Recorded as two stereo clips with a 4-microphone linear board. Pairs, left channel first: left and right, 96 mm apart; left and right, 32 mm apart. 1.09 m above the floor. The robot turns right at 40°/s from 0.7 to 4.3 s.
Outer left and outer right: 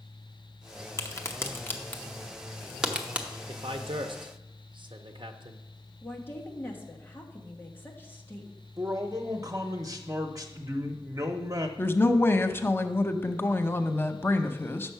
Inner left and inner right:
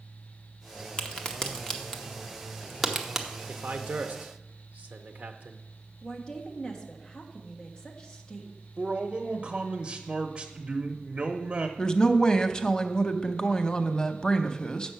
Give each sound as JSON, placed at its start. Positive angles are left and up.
{"t": 1.0, "sound": "a crack", "side_deg": 30, "distance_m": 0.8}
{"t": 3.5, "sound": "a man speaking", "side_deg": -65, "distance_m": 0.6}
{"t": 6.0, "sound": "a woman speaking", "side_deg": 20, "distance_m": 1.4}
{"t": 8.8, "sound": "a man speaking", "side_deg": -35, "distance_m": 0.7}
{"t": 11.8, "sound": "a woman speaking", "side_deg": 25, "distance_m": 0.7}